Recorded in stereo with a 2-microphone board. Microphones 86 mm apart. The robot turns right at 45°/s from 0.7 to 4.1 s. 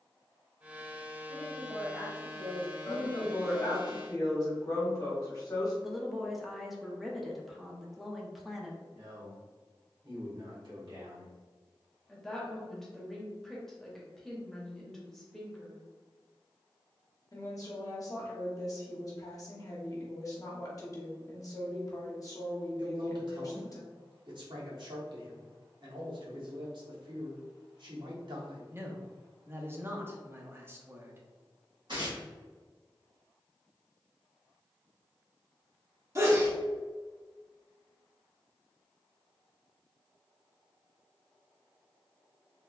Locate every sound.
1.3 s a woman speaking: 50° right, 1.0 m; by 3.9 s 65° left, 1.0 m
2.9 s a woman speaking: 10° right, 1.4 m; by 5.7 s 50° left, 1.4 m
5.8 s a woman speaking: centre (ahead or behind), 0.5 m
8.9 s a man speaking: 55° right (ahead or behind), 1.5 m
12.1 s a woman speaking: 5° left (ahead or behind), 1.0 m
17.3 s a woman speaking: 40° left (ahead or behind), 1.0 m
22.8 s a man speaking: 60° right (ahead or behind), 1.2 m
28.7 s a man speaking: 25° right (ahead or behind), 0.6 m
31.9 s tearing paper: 60° right (ahead or behind), 1.4 m
36.1 s a sneeze: 35° right (ahead or behind), 0.9 m